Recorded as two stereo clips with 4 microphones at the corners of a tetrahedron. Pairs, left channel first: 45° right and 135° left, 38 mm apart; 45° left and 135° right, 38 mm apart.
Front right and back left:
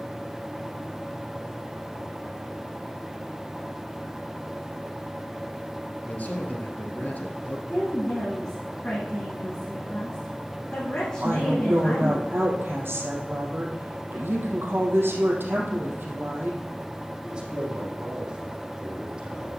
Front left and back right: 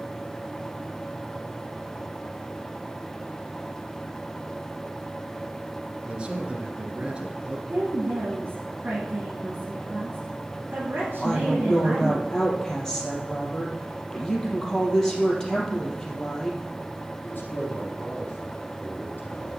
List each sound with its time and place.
6.1 s a man speaking: 80° right, 2 m
7.7 s a woman speaking: 115° right, 5 m
11.2 s a woman speaking: 115° left, 3.5 m
17.2 s a man speaking: 70° left, 4.5 m